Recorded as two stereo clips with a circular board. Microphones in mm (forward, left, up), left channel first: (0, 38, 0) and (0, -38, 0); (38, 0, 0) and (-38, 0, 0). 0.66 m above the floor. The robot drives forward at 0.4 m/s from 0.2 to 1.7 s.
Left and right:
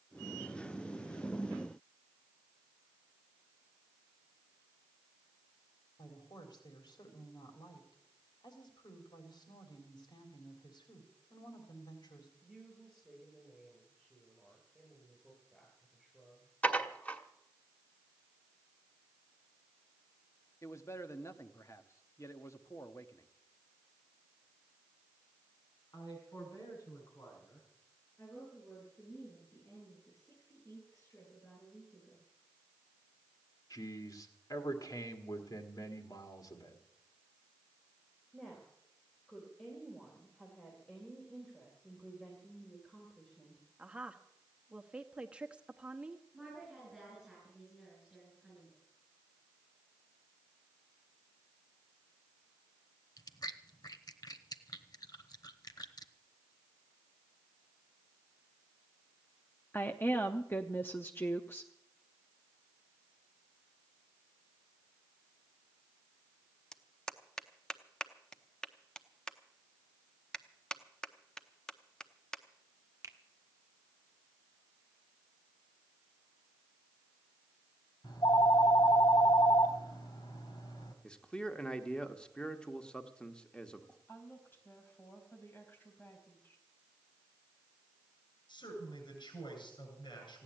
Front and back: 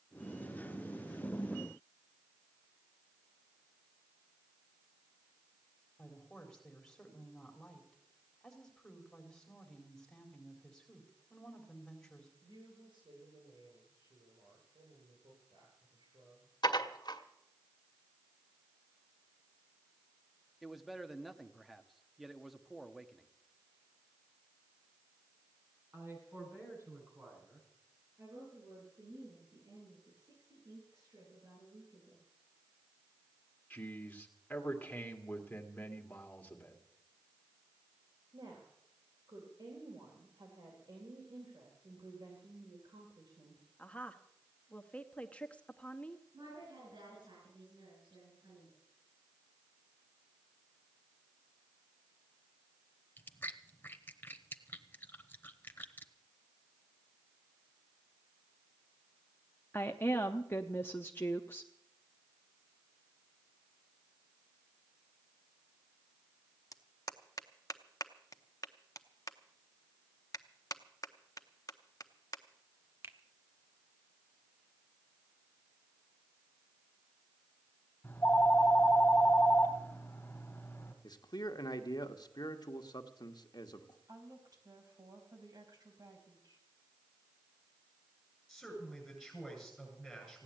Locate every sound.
6.0 s a woman speaking: 80° left, 3.5 m
12.4 s a woman speaking: straight behind, 10 m
16.6 s dishes clattering: 20° left, 1.4 m
20.6 s a man speaking: 90° left, 1.0 m
25.9 s a man speaking: 125° left, 7.5 m
28.2 s a woman speaking: 155° left, 9.5 m
33.7 s a man speaking: 65° left, 2 m
38.3 s a woman speaking: 170° left, 3 m
43.8 s a woman speaking: 40° right, 1.1 m
46.3 s a woman speaking: 175° right, 9.5 m
53.2 s chewing: 60° left, 0.8 m
59.7 s a woman speaking: 45° left, 0.6 m
66.7 s a clap: 15° left, 0.8 m
73.0 s a finger snap: 130° right, 1.1 m
78.0 s a phone ringing: 65° left, 2.5 m
81.0 s a man speaking: 15° left, 1.2 m
84.1 s a woman speaking: 155° left, 4.5 m
88.5 s a man speaking: 90° left, 8 m